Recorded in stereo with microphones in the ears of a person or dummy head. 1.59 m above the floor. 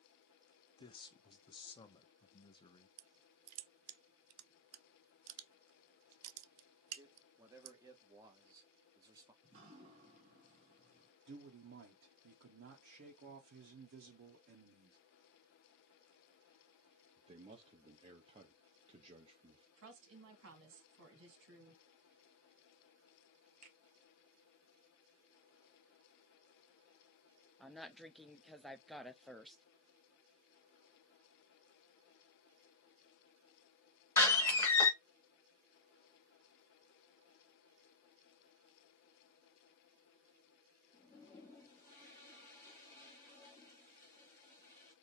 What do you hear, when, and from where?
0.8 s a man speaking: 25° left (ahead or behind), 0.6 m
3.0 s crushing: 85° right, 0.5 m
7.0 s a man speaking: 20° right (ahead or behind), 1.3 m
9.4 s dripping: 40° right (ahead or behind), 3 m
11.3 s a man speaking: 55° right (ahead or behind), 1.1 m
17.2 s a man speaking: 30° right (ahead or behind), 0.8 m
19.8 s a woman speaking: 75° right (ahead or behind), 2 m
23.6 s a finger snap: 40° right (ahead or behind), 1.5 m
27.6 s a woman speaking: centre (ahead or behind), 0.5 m
34.2 s a door slam: 10° left (ahead or behind), 1.3 m
40.9 s a toilet flushing: 10° left (ahead or behind), 1.6 m